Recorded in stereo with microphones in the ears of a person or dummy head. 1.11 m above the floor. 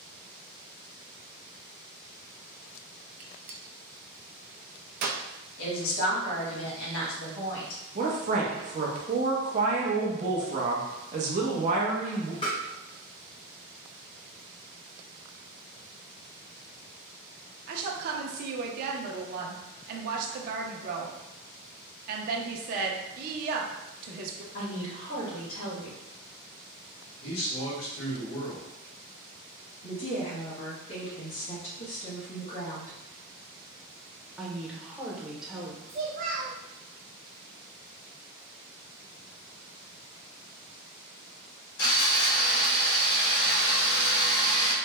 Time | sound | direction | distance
3.2 | a gunshot | 55° right (ahead or behind) | 0.5 m
5.6 | a woman speaking | 80° left | 1.6 m
8.0 | a woman speaking | 35° right (ahead or behind) | 0.7 m
12.4 | tapping | 35° left (ahead or behind) | 1.1 m
17.7 | a woman speaking | 55° right (ahead or behind) | 0.6 m
24.5 | a woman speaking | 45° left (ahead or behind) | 1.9 m
27.2 | a man speaking | 65° left (ahead or behind) | 1.6 m
29.8 | a woman speaking | 35° left (ahead or behind) | 1.5 m
34.4 | a woman speaking | centre (ahead or behind) | 0.7 m
35.9 | a child speaking | 55° right (ahead or behind) | 1.0 m
41.8 | sawing | 80° left | 1.6 m